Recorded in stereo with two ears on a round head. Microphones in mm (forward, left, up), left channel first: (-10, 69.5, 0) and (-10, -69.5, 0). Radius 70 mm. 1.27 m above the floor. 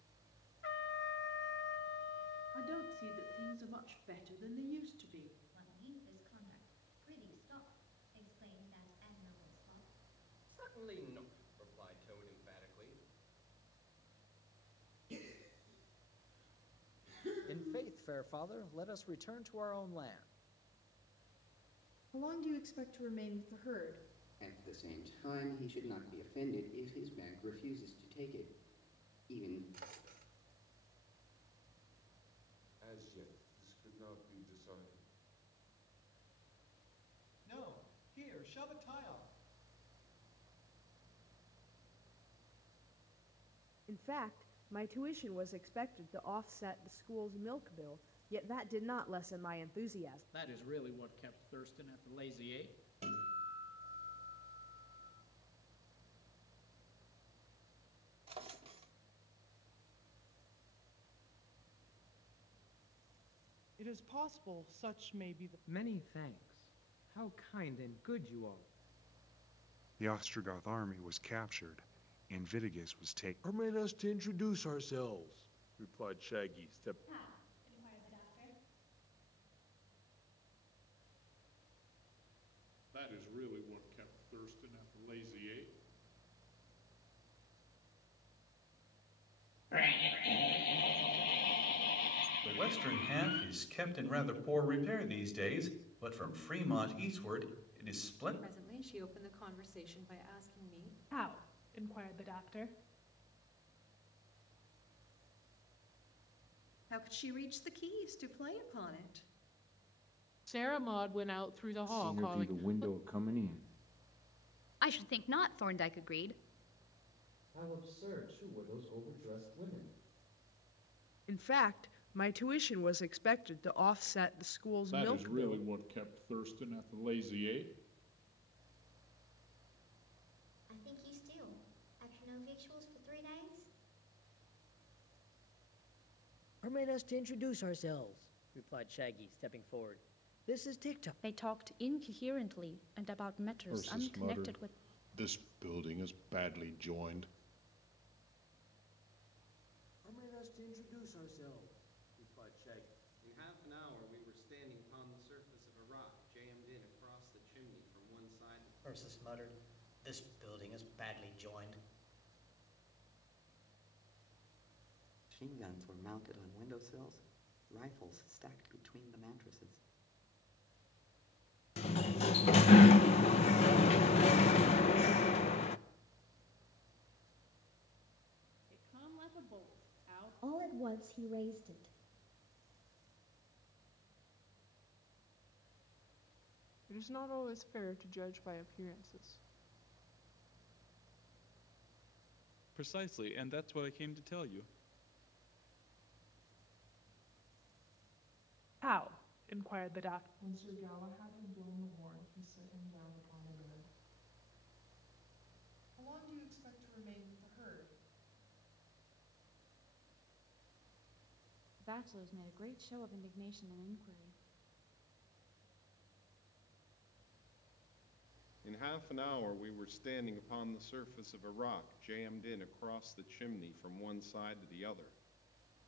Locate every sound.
0.6 s a trumpet: 80° left, 1.5 m
2.5 s a woman speaking: 70° right (ahead or behind), 3 m
5.5 s a woman speaking: 75° right (ahead or behind), 8.5 m
10.5 s a man speaking: 10° right (ahead or behind), 7 m
15.1 s a gasp: 45° right (ahead or behind), 8 m
17.5 s a man speaking: 25° left (ahead or behind), 0.9 m
22.1 s a woman speaking: 50° left (ahead or behind), 3 m
24.4 s a man speaking: 35° left (ahead or behind), 4 m
29.7 s a drawer: 55° right (ahead or behind), 1.8 m
32.8 s a man speaking: 25° right (ahead or behind), 5 m
37.5 s a man speaking: 45° left (ahead or behind), 7 m
43.9 s a woman speaking: 15° right (ahead or behind), 0.6 m
50.3 s a man speaking: 75° left (ahead or behind), 2 m
53.0 s a guitar: 40° right (ahead or behind), 4.5 m
58.3 s a drawer: 40° right (ahead or behind), 1.5 m
63.8 s a woman speaking: 40° right (ahead or behind), 0.9 m
65.7 s a man speaking: 85° left, 0.7 m
70.0 s a man speaking: 5° right (ahead or behind), 0.5 m
73.4 s a man speaking: centre (ahead or behind), 0.8 m
77.1 s a woman speaking: 45° left (ahead or behind), 8 m
82.9 s a man speaking: 70° right (ahead or behind), 4 m
89.7 s a scream: 60° left (ahead or behind), 2.5 m
92.5 s a man speaking: 5° right (ahead or behind), 6.5 m
98.4 s a woman speaking: 5° right (ahead or behind), 3.5 m
101.1 s a woman speaking: 5° left (ahead or behind), 1.5 m
106.9 s a woman speaking: 90° left, 3 m
110.5 s a woman speaking: centre (ahead or behind), 1.4 m
111.9 s a man speaking: 15° right (ahead or behind), 1.2 m
114.8 s a woman speaking: 80° left, 0.9 m
117.5 s a man speaking: 45° right (ahead or behind), 4.5 m
121.3 s a woman speaking: 70° left (ahead or behind), 0.6 m
124.9 s a man speaking: 35° right (ahead or behind), 1.6 m
130.7 s a woman speaking: 85° right, 5 m
136.6 s a man speaking: 50° left (ahead or behind), 0.6 m
141.2 s a woman speaking: centre (ahead or behind), 1.0 m
143.7 s a man speaking: 35° right (ahead or behind), 0.9 m
150.0 s a man speaking: 20° left (ahead or behind), 4 m
153.2 s a man speaking: 85° right, 4.5 m
158.8 s a man speaking: centre (ahead or behind), 6.5 m
165.3 s a man speaking: 5° right (ahead or behind), 3 m
171.8 s a sliding door: 40° left (ahead or behind), 0.8 m
178.7 s a woman speaking: 45° right (ahead or behind), 2 m
180.4 s a woman speaking: 35° right (ahead or behind), 1.8 m
186.9 s a woman speaking: 20° left (ahead or behind), 1.0 m
192.8 s a man speaking: 50° left (ahead or behind), 0.6 m
198.8 s a woman speaking: 10° right (ahead or behind), 1.1 m
200.4 s a woman speaking: 35° right (ahead or behind), 9.5 m
206.0 s a woman speaking: 45° right (ahead or behind), 8 m
211.8 s a woman speaking: 30° right (ahead or behind), 1.9 m
218.6 s a man speaking: 55° left (ahead or behind), 1.4 m